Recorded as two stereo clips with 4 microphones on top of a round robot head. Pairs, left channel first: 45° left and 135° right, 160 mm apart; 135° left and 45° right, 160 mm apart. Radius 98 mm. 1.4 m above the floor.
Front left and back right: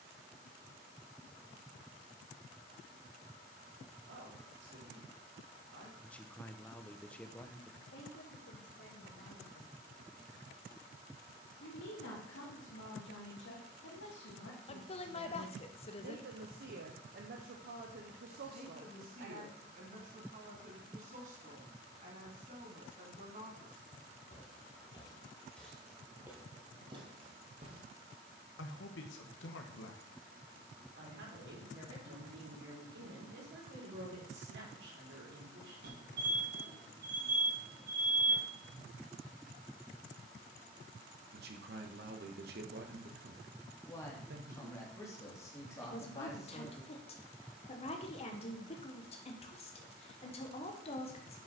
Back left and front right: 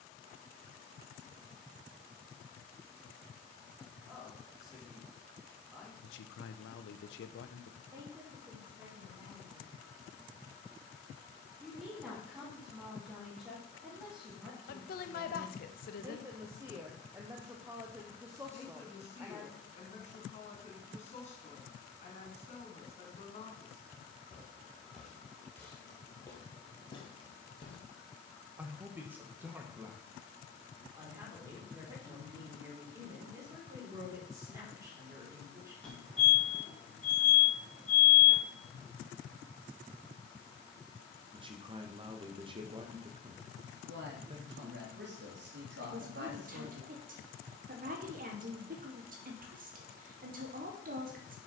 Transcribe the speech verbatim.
She cried loudly, but she had brought him the... Ava took the refrain around. You need not come tomorrow, Johnny Chuck, unless you want to. I'm filling my basket, citizen. Nathan Messier and Metropolitan Chrysostom. Nathan Messier and, and Metropolitan Chrysostom and Anselmus and Donatus. I hope it's a dark one. Unhappily, the victim being merely human is likely to grow a bit snappish under inquisition. But she cried loudly that she had brought him to... Why, good comrade Bristol, sweet talk of by the sword. It was hard to fit. The Raggedy Andy wiggled and twisted until all the dolls could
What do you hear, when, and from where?
4.0 s a man speaking: 130° right, 3 m
6.0 s a man speaking: 125° left, 0.8 m
7.8 s a woman speaking: 25° left, 2 m
11.6 s a woman speaking: 40° left, 2 m
14.7 s a woman speaking: 100° left, 0.9 m
16.0 s a woman speaking: 120° right, 1.0 m
18.5 s a woman speaking: 175° right, 3.5 m
24.3 s footsteps: 30° left, 1.6 m; by 27.8 s 175° right, 2.0 m
28.6 s a man speaking: 35° left, 0.9 m
31.0 s a woman speaking: 115° right, 4 m
35.8 s a fire alarm: 140° right, 4 m
41.3 s a man speaking: 105° right, 1.1 m
43.9 s a man speaking: 30° right, 2.5 m
45.8 s a woman speaking: 10° right, 1.1 m